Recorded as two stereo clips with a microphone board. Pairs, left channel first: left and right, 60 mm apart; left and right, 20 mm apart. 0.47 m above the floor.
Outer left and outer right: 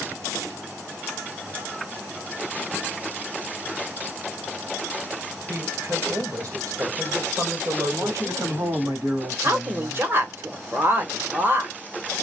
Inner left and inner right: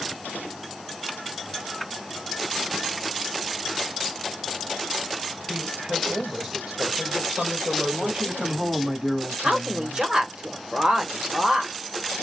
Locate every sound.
5.5 s a man speaking: 55° right (ahead or behind), 2 m
7.9 s a man speaking: 60° right (ahead or behind), 2.5 m
9.4 s a woman speaking: 40° right (ahead or behind), 1.5 m